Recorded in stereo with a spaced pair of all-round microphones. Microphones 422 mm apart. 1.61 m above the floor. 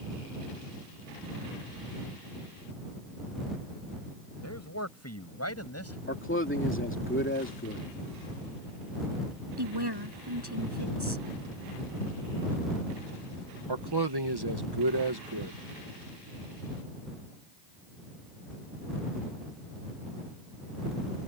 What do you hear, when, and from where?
4.4 s a man speaking: 40° left (ahead or behind); by 6.0 s 35° left (ahead or behind)
6.1 s a man speaking: 30° left (ahead or behind)
9.6 s a woman speaking: 70° right (ahead or behind)
13.7 s a man speaking: 70° right (ahead or behind)